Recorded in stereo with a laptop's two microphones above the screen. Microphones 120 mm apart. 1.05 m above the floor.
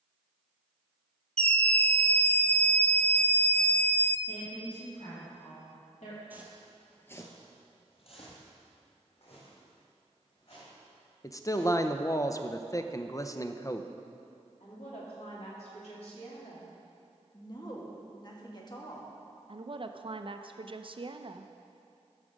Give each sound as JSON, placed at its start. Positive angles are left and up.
{"t": 1.4, "sound": "a scream", "side_deg": -65, "distance_m": 0.7}
{"t": 4.3, "sound": "a woman speaking", "side_deg": 80, "distance_m": 2.0}
{"t": 6.3, "sound": "footsteps", "side_deg": -15, "distance_m": 1.8}
{"t": 11.2, "sound": "a man speaking", "side_deg": 30, "distance_m": 0.6}
{"t": 14.6, "sound": "a woman speaking", "side_deg": 65, "distance_m": 2.5}
{"t": 17.3, "sound": "a woman speaking", "side_deg": 35, "distance_m": 1.8}
{"t": 19.5, "sound": "a woman speaking", "side_deg": -50, "distance_m": 0.6}